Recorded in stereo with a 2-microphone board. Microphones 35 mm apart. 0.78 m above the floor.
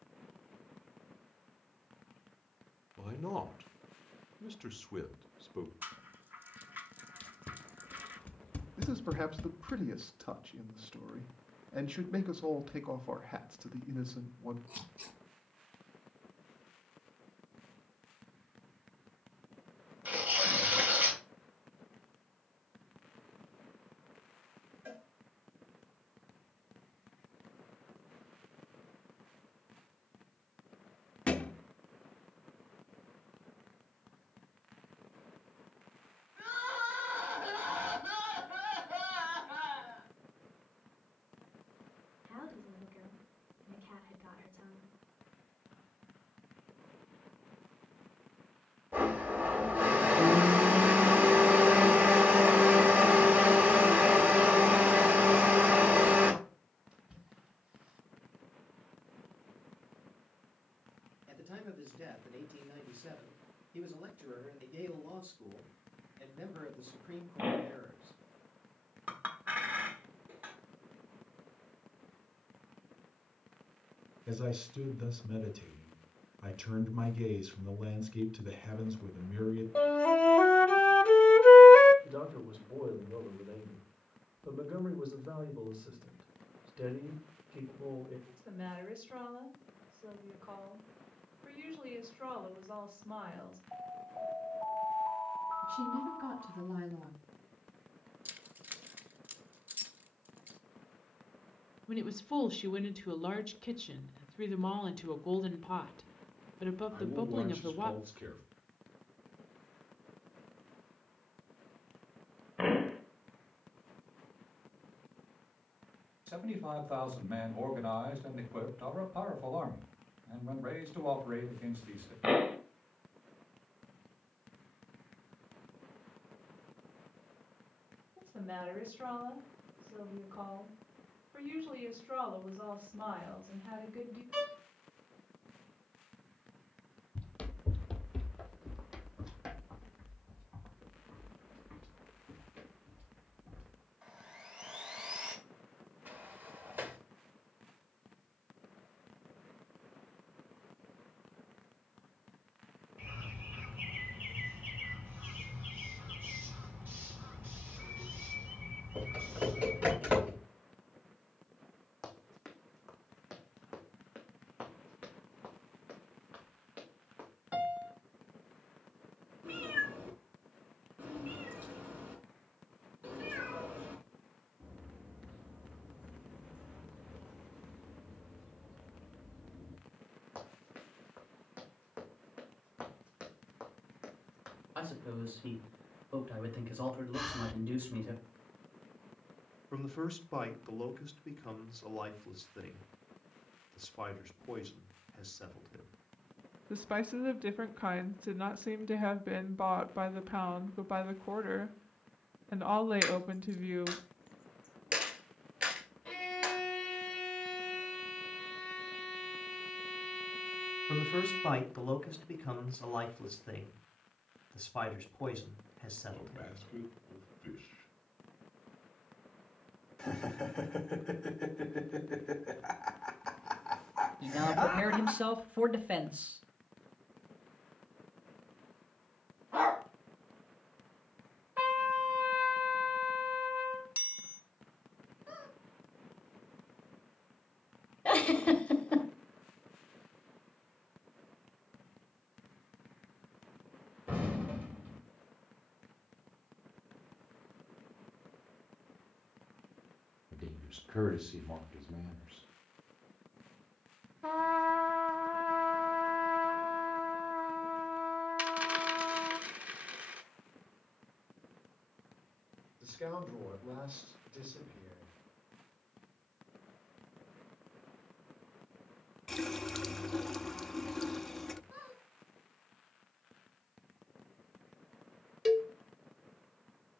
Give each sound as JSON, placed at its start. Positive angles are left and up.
{"t": 3.0, "sound": "a man speaking", "side_deg": -10, "distance_m": 0.8}
{"t": 5.8, "sound": "a rattle", "side_deg": -80, "distance_m": 0.8}
{"t": 7.2, "sound": "tape being pulled", "side_deg": 50, "distance_m": 0.8}
{"t": 8.8, "sound": "a man speaking", "side_deg": -30, "distance_m": 0.9}
{"t": 14.7, "sound": "scissors", "side_deg": -60, "distance_m": 4.0}
{"t": 20.1, "sound": "tearing paper", "side_deg": -65, "distance_m": 2.0}
{"t": 24.9, "sound": "a cowbell", "side_deg": -85, "distance_m": 5.0}
{"t": 31.3, "sound": "a thud", "side_deg": 40, "distance_m": 0.6}
{"t": 36.4, "sound": "crying", "side_deg": -85, "distance_m": 3.0}
{"t": 42.2, "sound": "a woman speaking", "side_deg": -85, "distance_m": 5.5}
{"t": 48.9, "sound": "a blender", "side_deg": -75, "distance_m": 1.5}
{"t": 56.9, "sound": "a splash", "side_deg": -30, "distance_m": 6.0}
{"t": 61.3, "sound": "a man speaking", "side_deg": -55, "distance_m": 3.5}
{"t": 67.4, "sound": "a pop", "side_deg": -85, "distance_m": 5.5}
{"t": 69.1, "sound": "a clink", "side_deg": -65, "distance_m": 1.4}
{"t": 74.3, "sound": "a man speaking", "side_deg": -30, "distance_m": 2.5}
{"t": 79.8, "sound": "a flute", "side_deg": 45, "distance_m": 0.6}
{"t": 82.0, "sound": "a man speaking", "side_deg": -55, "distance_m": 3.0}
{"t": 88.3, "sound": "a woman speaking", "side_deg": -45, "distance_m": 2.5}
{"t": 93.7, "sound": "an alarm", "side_deg": -35, "distance_m": 5.5}
{"t": 95.6, "sound": "a woman speaking", "side_deg": -70, "distance_m": 4.5}
{"t": 98.2, "sound": "keys jangling", "side_deg": -75, "distance_m": 0.7}
{"t": 101.9, "sound": "a woman speaking", "side_deg": 20, "distance_m": 0.7}
{"t": 106.9, "sound": "a man speaking", "side_deg": -70, "distance_m": 2.5}
{"t": 112.6, "sound": "a pop", "side_deg": -20, "distance_m": 1.3}
{"t": 116.3, "sound": "a man speaking", "side_deg": -70, "distance_m": 3.5}
{"t": 122.2, "sound": "a pop", "side_deg": -30, "distance_m": 1.8}
{"t": 128.2, "sound": "a woman speaking", "side_deg": -75, "distance_m": 2.5}
{"t": 134.3, "sound": "a violin", "side_deg": -50, "distance_m": 3.5}
{"t": 137.2, "sound": "running footsteps", "side_deg": 40, "distance_m": 1.3}
{"t": 144.0, "sound": "sawing", "side_deg": -40, "distance_m": 3.0}
{"t": 146.1, "sound": "a sliding door", "side_deg": -85, "distance_m": 1.4}
{"t": 153.0, "sound": "a bird", "side_deg": -85, "distance_m": 5.0}
{"t": 158.9, "sound": "typing on a keyboard", "side_deg": -50, "distance_m": 4.5}
{"t": 162.0, "sound": "running footsteps", "side_deg": 10, "distance_m": 2.0}
{"t": 167.5, "sound": "a piano", "side_deg": -50, "distance_m": 1.2}
{"t": 169.4, "sound": "a cat meowing", "side_deg": -65, "distance_m": 4.5}
{"t": 174.6, "sound": "footsteps", "side_deg": -65, "distance_m": 1.9}
{"t": 180.3, "sound": "running footsteps", "side_deg": -65, "distance_m": 3.0}
{"t": 184.8, "sound": "a man speaking", "side_deg": -80, "distance_m": 3.5}
{"t": 187.1, "sound": "breathing", "side_deg": -5, "distance_m": 0.6}
{"t": 189.7, "sound": "a man speaking", "side_deg": 5, "distance_m": 1.3}
{"t": 196.7, "sound": "a woman speaking", "side_deg": -45, "distance_m": 0.5}
{"t": 203.0, "sound": "a dropped coin", "side_deg": -30, "distance_m": 1.9}
{"t": 206.1, "sound": "a violin", "side_deg": 25, "distance_m": 2.0}
{"t": 210.9, "sound": "a man speaking", "side_deg": 40, "distance_m": 1.9}
{"t": 216.1, "sound": "a man speaking", "side_deg": 25, "distance_m": 2.5}
{"t": 220.0, "sound": "laughter", "side_deg": 20, "distance_m": 1.4}
{"t": 224.2, "sound": "a man speaking", "side_deg": -45, "distance_m": 1.0}
{"t": 229.5, "sound": "a dog barking", "side_deg": -85, "distance_m": 4.5}
{"t": 231.6, "sound": "a trumpet", "side_deg": -70, "distance_m": 3.5}
{"t": 234.0, "sound": "a chime", "side_deg": -70, "distance_m": 0.9}
{"t": 235.3, "sound": "a squeak", "side_deg": -50, "distance_m": 2.0}
{"t": 238.1, "sound": "a giggle", "side_deg": 40, "distance_m": 1.2}
{"t": 244.1, "sound": "an explosion", "side_deg": -70, "distance_m": 3.0}
{"t": 250.3, "sound": "a man speaking", "side_deg": -15, "distance_m": 2.0}
{"t": 254.2, "sound": "a trumpet", "side_deg": -30, "distance_m": 1.2}
{"t": 258.4, "sound": "a dropped coin", "side_deg": -50, "distance_m": 0.8}
{"t": 262.8, "sound": "a man speaking", "side_deg": -45, "distance_m": 3.0}
{"t": 269.3, "sound": "a running tap", "side_deg": 10, "distance_m": 0.5}
{"t": 271.7, "sound": "a squeak", "side_deg": -65, "distance_m": 1.5}
{"t": 275.4, "sound": "a cowbell", "side_deg": -10, "distance_m": 0.5}